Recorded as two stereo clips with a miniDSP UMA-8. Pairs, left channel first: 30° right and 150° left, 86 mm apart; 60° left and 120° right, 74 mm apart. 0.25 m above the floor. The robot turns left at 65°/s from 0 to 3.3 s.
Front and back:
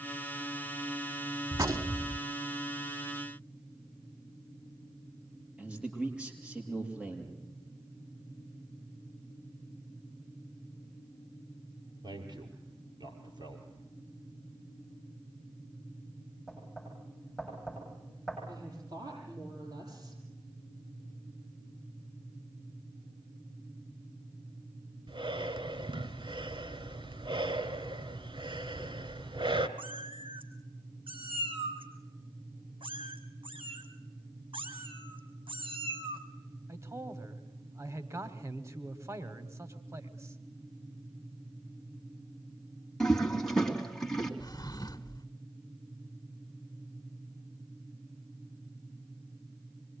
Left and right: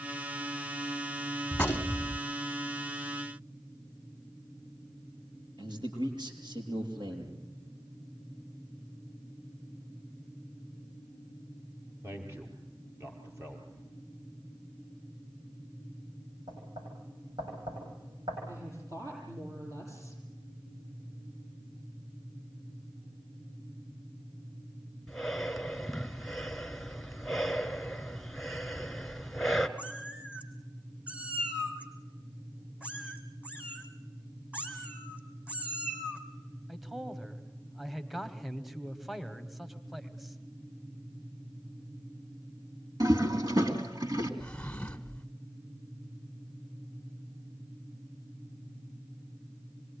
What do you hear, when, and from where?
1.5 s a gunshot: 125° left, 1.3 m; by 2.2 s 80° left, 1.3 m
5.6 s a man speaking: 130° right, 6 m
12.0 s a man speaking: 175° right, 5.5 m
16.5 s knocking: 115° right, 9.5 m
18.5 s a woman speaking: 165° right, 8 m
25.1 s breathing: 150° left, 1.5 m
29.8 s a cat meowing: 165° left, 3 m
36.7 s a man speaking: 155° left, 1.1 m
43.0 s a toilet flushing: 115° right, 2.5 m
44.4 s a drawer: 15° right, 1.2 m